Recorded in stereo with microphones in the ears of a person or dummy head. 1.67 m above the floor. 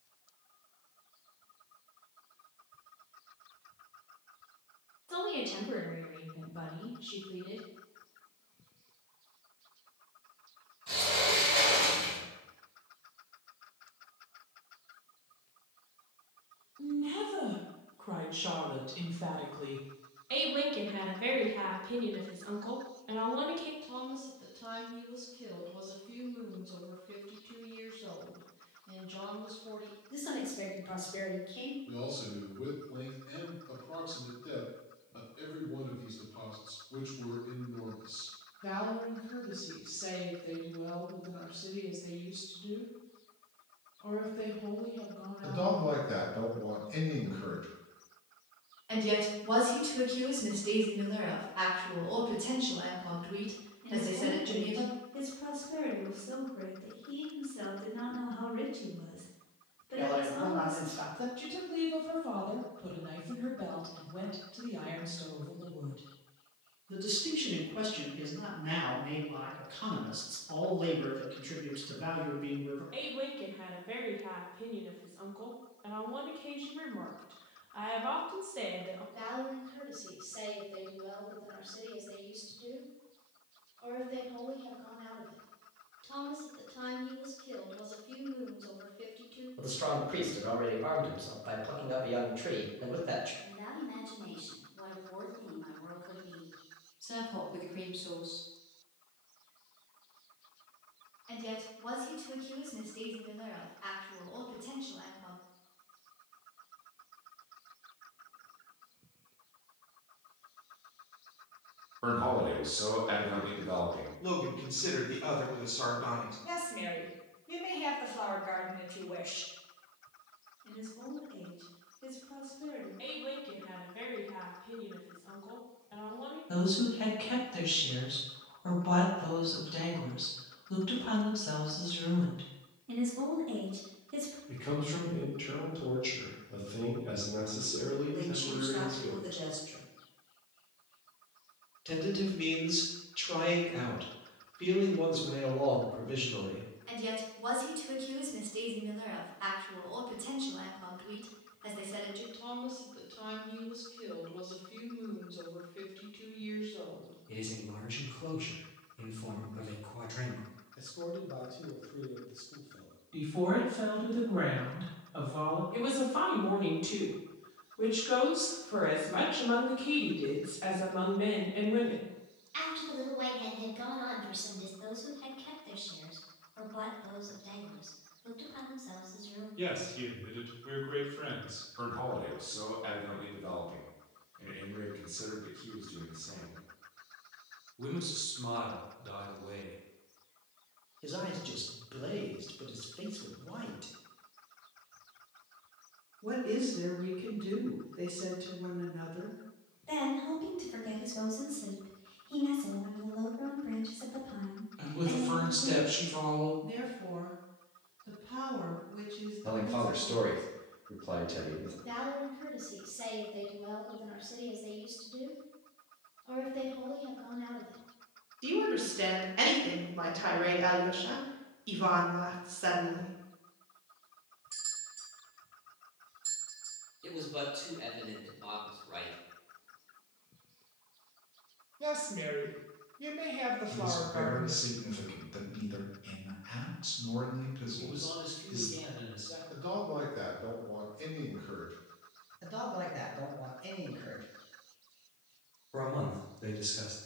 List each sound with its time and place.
5.1 s a woman speaking: 10° left (ahead or behind), 0.8 m; by 7.6 s 15° left (ahead or behind), 0.9 m
10.9 s a sliding door: 30° right (ahead or behind), 1.8 m
16.8 s a woman speaking: 15° right (ahead or behind), 0.5 m
20.3 s a woman speaking: 45° right (ahead or behind), 0.5 m
23.8 s a woman speaking: 20° right (ahead or behind), 1.4 m
30.1 s a woman speaking: 20° left (ahead or behind), 0.8 m
31.9 s a man speaking: 25° left (ahead or behind), 0.8 m
38.6 s a woman speaking: 30° left (ahead or behind), 0.5 m
45.4 s a man speaking: 20° left (ahead or behind), 1.3 m
48.9 s a woman speaking: 25° right (ahead or behind), 1.2 m
53.8 s a woman speaking: 30° left (ahead or behind), 1.1 m
60.0 s a man speaking: 40° right (ahead or behind), 0.8 m
61.4 s a woman speaking: 10° left (ahead or behind), 1.0 m
66.9 s a man speaking: 50° right (ahead or behind), 1.3 m
72.9 s a woman speaking: 10° right (ahead or behind), 0.6 m
79.1 s a woman speaking: 20° right (ahead or behind), 1.2 m
86.0 s a woman speaking: 35° right (ahead or behind), 1.1 m
89.6 s a man speaking: 40° right (ahead or behind), 0.8 m
93.4 s a woman speaking: 35° left (ahead or behind), 0.6 m
97.0 s a woman speaking: 50° left (ahead or behind), 0.8 m
101.3 s a woman speaking: 10° left (ahead or behind), 1.0 m
112.0 s a man speaking: 25° right (ahead or behind), 0.6 m
114.2 s a man speaking: 15° left (ahead or behind), 0.7 m
116.4 s a woman speaking: 15° left (ahead or behind), 0.8 m
120.6 s a woman speaking: 10° left (ahead or behind), 1.1 m
123.0 s a woman speaking: 10° left (ahead or behind), 1.3 m
126.5 s a woman speaking: 80° left, 0.8 m
132.9 s a woman speaking: 40° right (ahead or behind), 0.5 m
134.5 s a man speaking: 15° left (ahead or behind), 0.8 m
138.1 s a woman speaking: 20° right (ahead or behind), 1.0 m
141.8 s a man speaking: 5° left (ahead or behind), 1.0 m
146.9 s a woman speaking: 60° right (ahead or behind), 0.8 m
152.3 s a woman speaking: 5° left (ahead or behind), 0.9 m
157.3 s a man speaking: 55° left (ahead or behind), 0.7 m
160.8 s a man speaking: 70° left (ahead or behind), 0.7 m
163.1 s a woman speaking: 15° right (ahead or behind), 1.1 m
165.7 s a woman speaking: 55° left (ahead or behind), 0.9 m
172.5 s a woman speaking: 40° right (ahead or behind), 1.0 m
174.8 s a woman speaking: 30° left (ahead or behind), 1.2 m
179.6 s a man speaking: 15° right (ahead or behind), 1.0 m
181.8 s a man speaking: 25° right (ahead or behind), 1.3 m
187.8 s a man speaking: 60° right (ahead or behind), 0.8 m
191.0 s a man speaking: 5° left (ahead or behind), 0.6 m
196.2 s a woman speaking: 45° right (ahead or behind), 0.6 m
199.9 s a woman speaking: 10° left (ahead or behind), 1.2 m
204.8 s a woman speaking: 20° right (ahead or behind), 1.0 m
206.6 s a woman speaking: 50° right (ahead or behind), 1.4 m
209.4 s a man speaking: 20° right (ahead or behind), 0.7 m
211.8 s a woman speaking: 30° right (ahead or behind), 0.8 m
218.4 s a woman speaking: 60° right (ahead or behind), 0.8 m
224.5 s a bell: 35° right (ahead or behind), 1.9 m
227.0 s a man speaking: 5° right (ahead or behind), 0.9 m
231.8 s a woman speaking: 20° right (ahead or behind), 0.5 m
233.7 s a man speaking: 65° left (ahead or behind), 0.8 m
237.7 s a man speaking: 35° left (ahead or behind), 1.0 m
239.5 s a man speaking: 40° right (ahead or behind), 0.8 m
242.4 s a man speaking: 50° right (ahead or behind), 1.4 m
245.7 s a man speaking: 20° left (ahead or behind), 0.9 m